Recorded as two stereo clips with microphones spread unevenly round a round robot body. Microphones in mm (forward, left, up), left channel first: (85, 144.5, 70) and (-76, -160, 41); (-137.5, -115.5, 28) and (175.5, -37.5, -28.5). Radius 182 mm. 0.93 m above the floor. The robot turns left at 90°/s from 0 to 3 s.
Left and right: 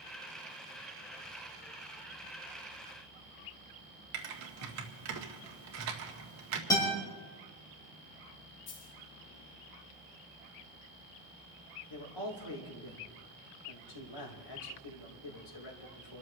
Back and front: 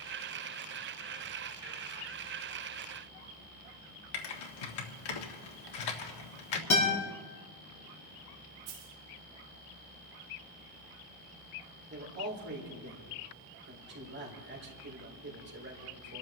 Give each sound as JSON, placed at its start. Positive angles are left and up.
{"t": 4.1, "sound": "typing on a keyboard", "azimuth_deg": -165, "distance_m": 1.7}
{"t": 6.7, "sound": "a guitar", "azimuth_deg": 145, "distance_m": 5.0}
{"t": 8.7, "sound": "a dropped coin", "azimuth_deg": 30, "distance_m": 4.0}
{"t": 11.9, "sound": "a man speaking", "azimuth_deg": 75, "distance_m": 3.5}